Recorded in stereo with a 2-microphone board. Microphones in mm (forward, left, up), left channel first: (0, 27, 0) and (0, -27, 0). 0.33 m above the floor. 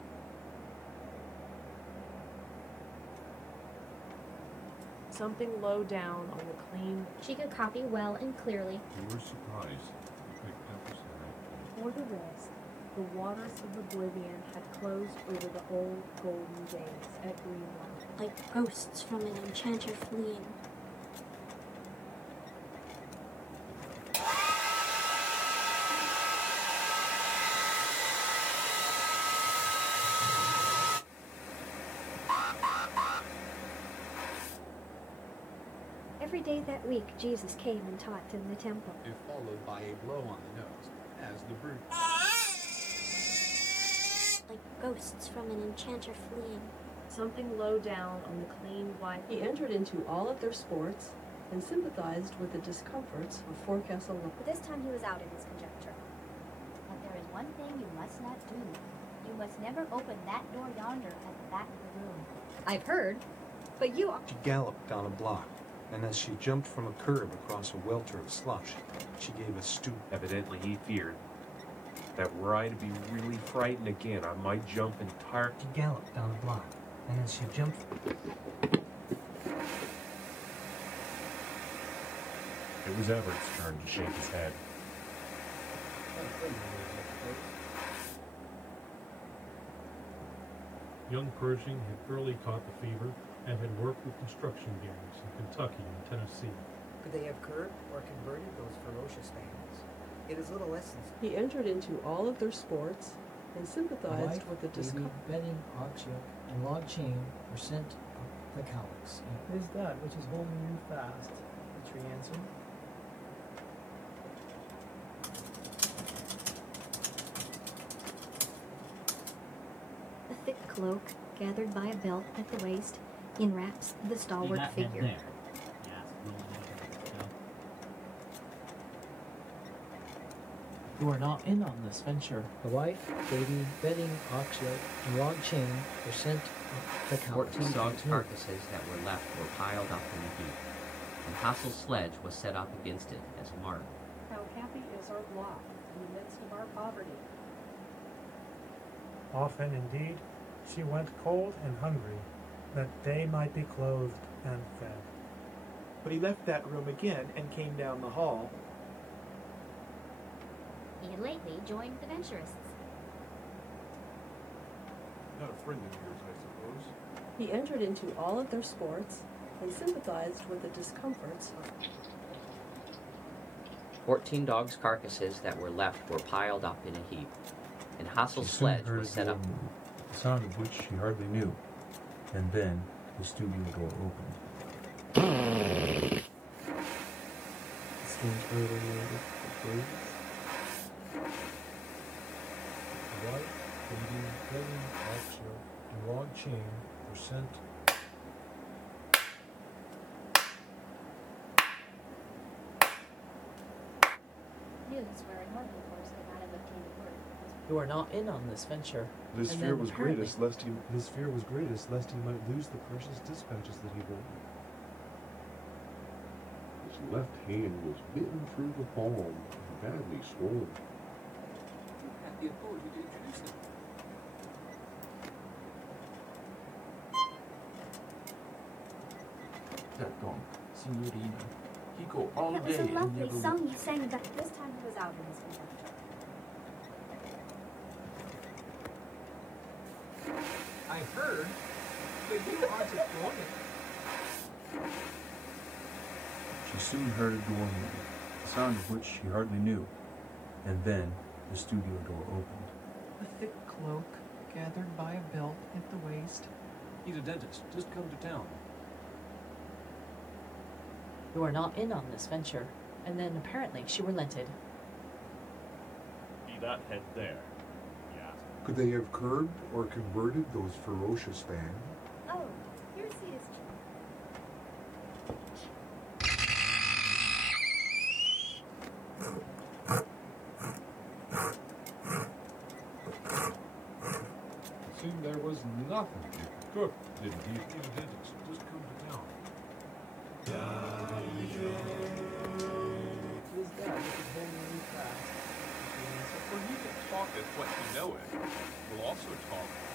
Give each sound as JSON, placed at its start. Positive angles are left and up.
{"t": 5.1, "sound": "a woman speaking", "side_deg": 0, "distance_m": 1.0}
{"t": 7.2, "sound": "a woman speaking", "side_deg": -15, "distance_m": 1.4}
{"t": 8.9, "sound": "a man speaking", "side_deg": -50, "distance_m": 3.0}
{"t": 11.8, "sound": "a woman speaking", "side_deg": -10, "distance_m": 1.3}
{"t": 18.2, "sound": "a woman speaking", "side_deg": 0, "distance_m": 1.9}
{"t": 24.1, "sound": "a hair dryer", "side_deg": -20, "distance_m": 2.0}
{"t": 32.3, "sound": "an alarm", "side_deg": -15, "distance_m": 2.5}
{"t": 36.2, "sound": "a woman speaking", "side_deg": -20, "distance_m": 0.9}
{"t": 39.0, "sound": "a man speaking", "side_deg": -10, "distance_m": 1.5}
{"t": 41.9, "sound": "a baby crying", "side_deg": -50, "distance_m": 3.0}
{"t": 44.5, "sound": "a woman speaking", "side_deg": -10, "distance_m": 0.9}
{"t": 47.1, "sound": "a woman speaking", "side_deg": -10, "distance_m": 2.5}
{"t": 49.3, "sound": "a woman speaking", "side_deg": -20, "distance_m": 1.7}
{"t": 54.4, "sound": "a woman speaking", "side_deg": 10, "distance_m": 0.9}
{"t": 56.9, "sound": "a woman speaking", "side_deg": 5, "distance_m": 1.7}
{"t": 62.7, "sound": "a woman speaking", "side_deg": -25, "distance_m": 0.9}
{"t": 64.3, "sound": "a man speaking", "side_deg": 20, "distance_m": 1.0}
{"t": 70.1, "sound": "a man speaking", "side_deg": -20, "distance_m": 1.6}
{"t": 75.6, "sound": "a man speaking", "side_deg": -30, "distance_m": 3.0}
{"t": 77.9, "sound": "running footsteps", "side_deg": 0, "distance_m": 0.8}
{"t": 82.8, "sound": "a man speaking", "side_deg": -40, "distance_m": 1.8}
{"t": 86.1, "sound": "a man speaking", "side_deg": -45, "distance_m": 1.7}
{"t": 91.1, "sound": "a man speaking", "side_deg": -40, "distance_m": 2.5}
{"t": 97.0, "sound": "a man speaking", "side_deg": 0, "distance_m": 1.3}
{"t": 101.2, "sound": "a woman speaking", "side_deg": -10, "distance_m": 0.9}
{"t": 104.1, "sound": "a man speaking", "side_deg": -10, "distance_m": 2.5}
{"t": 109.5, "sound": "a man speaking", "side_deg": -30, "distance_m": 1.4}
{"t": 115.2, "sound": "typing on a keyboard", "side_deg": -30, "distance_m": 2.0}
{"t": 120.3, "sound": "a woman speaking", "side_deg": -20, "distance_m": 0.9}
{"t": 124.4, "sound": "a man speaking", "side_deg": -50, "distance_m": 3.0}
{"t": 131.0, "sound": "a woman speaking", "side_deg": -30, "distance_m": 1.8}
{"t": 132.6, "sound": "a man speaking", "side_deg": 25, "distance_m": 0.9}
{"t": 137.3, "sound": "a man speaking", "side_deg": 20, "distance_m": 1.3}
{"t": 144.3, "sound": "a woman speaking", "side_deg": -35, "distance_m": 2.0}
{"t": 149.3, "sound": "a man speaking", "side_deg": -45, "distance_m": 1.5}
{"t": 156.1, "sound": "a man speaking", "side_deg": -35, "distance_m": 1.2}
{"t": 161.0, "sound": "a woman speaking", "side_deg": -15, "distance_m": 0.9}
{"t": 165.4, "sound": "a man speaking", "side_deg": 10, "distance_m": 1.3}
{"t": 167.4, "sound": "a woman speaking", "side_deg": -40, "distance_m": 1.4}
{"t": 171.8, "sound": "keys jangling", "side_deg": -50, "distance_m": 2.5}
{"t": 174.1, "sound": "a man speaking", "side_deg": 20, "distance_m": 1.0}
{"t": 178.3, "sound": "a man speaking", "side_deg": 35, "distance_m": 1.1}
{"t": 185.2, "sound": "a drill", "side_deg": -25, "distance_m": 0.7}
{"t": 188.0, "sound": "a man speaking", "side_deg": -55, "distance_m": 2.0}
{"t": 193.1, "sound": "a man speaking", "side_deg": -45, "distance_m": 2.0}
{"t": 197.9, "sound": "a clap", "side_deg": -10, "distance_m": 0.7}
{"t": 204.9, "sound": "a woman speaking", "side_deg": -25, "distance_m": 1.6}
{"t": 207.7, "sound": "a woman speaking", "side_deg": 5, "distance_m": 1.3}
{"t": 209.3, "sound": "a man speaking", "side_deg": -25, "distance_m": 1.0}
{"t": 210.9, "sound": "a man speaking", "side_deg": -5, "distance_m": 1.5}
{"t": 216.8, "sound": "a man speaking", "side_deg": -35, "distance_m": 2.0}
{"t": 222.0, "sound": "a man speaking", "side_deg": -40, "distance_m": 2.5}
{"t": 225.0, "sound": "a ringtone", "side_deg": -70, "distance_m": 1.4}
{"t": 227.1, "sound": "a violin", "side_deg": -15, "distance_m": 3.0}
{"t": 230.0, "sound": "a woman speaking", "side_deg": -20, "distance_m": 2.5}
{"t": 232.5, "sound": "a woman speaking", "side_deg": -35, "distance_m": 1.3}
{"t": 234.3, "sound": "a woman speaking", "side_deg": -35, "distance_m": 2.5}
{"t": 240.9, "sound": "a woman speaking", "side_deg": -45, "distance_m": 3.0}
{"t": 242.5, "sound": "a giggle", "side_deg": -30, "distance_m": 1.0}
{"t": 246.7, "sound": "a man speaking", "side_deg": -45, "distance_m": 1.4}
{"t": 253.2, "sound": "a woman speaking", "side_deg": -25, "distance_m": 2.0}
{"t": 257.1, "sound": "a man speaking", "side_deg": 5, "distance_m": 1.8}
{"t": 261.3, "sound": "a woman speaking", "side_deg": 15, "distance_m": 1.2}
{"t": 266.5, "sound": "a man speaking", "side_deg": 0, "distance_m": 1.4}
{"t": 268.6, "sound": "a man speaking", "side_deg": -15, "distance_m": 1.2}
{"t": 272.3, "sound": "a woman speaking", "side_deg": 30, "distance_m": 1.5}
{"t": 273.7, "sound": "writing", "side_deg": -5, "distance_m": 1.8}
{"t": 279.2, "sound": "sawing", "side_deg": -40, "distance_m": 0.5}
{"t": 284.9, "sound": "a man speaking", "side_deg": -25, "distance_m": 1.6}
{"t": 287.7, "sound": "a man speaking", "side_deg": -40, "distance_m": 3.0}
{"t": 290.5, "sound": "singing", "side_deg": -5, "distance_m": 0.7}
{"t": 293.5, "sound": "a man speaking", "side_deg": -45, "distance_m": 2.0}
{"t": 296.5, "sound": "a man speaking", "side_deg": -15, "distance_m": 1.7}